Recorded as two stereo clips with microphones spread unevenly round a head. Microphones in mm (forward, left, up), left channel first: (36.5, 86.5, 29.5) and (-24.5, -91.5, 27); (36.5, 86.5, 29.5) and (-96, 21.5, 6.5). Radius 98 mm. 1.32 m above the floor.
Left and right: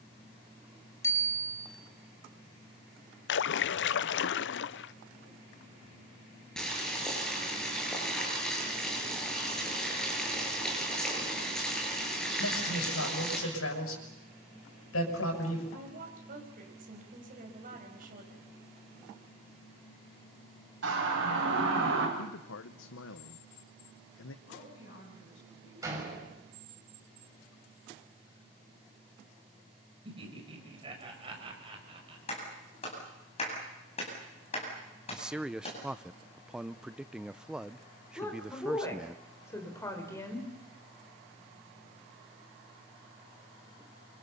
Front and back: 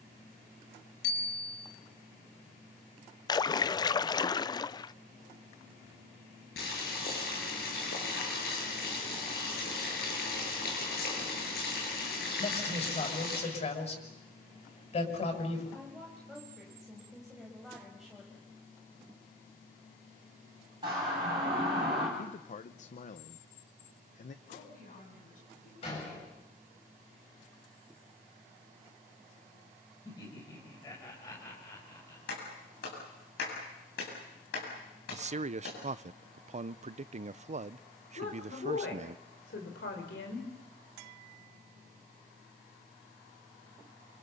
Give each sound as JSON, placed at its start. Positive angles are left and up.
{"t": 1.0, "sound": "a bicycle bell", "azimuth_deg": -5, "distance_m": 5.0}
{"t": 3.3, "sound": "a splash", "azimuth_deg": 90, "distance_m": 0.6}
{"t": 6.6, "sound": "boiling", "azimuth_deg": -15, "distance_m": 8.5}
{"t": 12.4, "sound": "a man speaking", "azimuth_deg": 65, "distance_m": 6.5}
{"t": 15.7, "sound": "a woman speaking", "azimuth_deg": -65, "distance_m": 6.0}
{"t": 20.8, "sound": "a siren", "azimuth_deg": -85, "distance_m": 7.5}
{"t": 22.2, "sound": "a man speaking", "azimuth_deg": 65, "distance_m": 1.0}
{"t": 24.4, "sound": "a woman speaking", "azimuth_deg": 45, "distance_m": 10.0}
{"t": 25.8, "sound": "a door slam", "azimuth_deg": -35, "distance_m": 6.5}
{"t": 30.1, "sound": "laughter", "azimuth_deg": -45, "distance_m": 5.0}
{"t": 32.3, "sound": "a clap", "azimuth_deg": 15, "distance_m": 8.5}
{"t": 35.1, "sound": "a man speaking", "azimuth_deg": 165, "distance_m": 0.6}
{"t": 38.2, "sound": "a woman speaking", "azimuth_deg": -5, "distance_m": 5.0}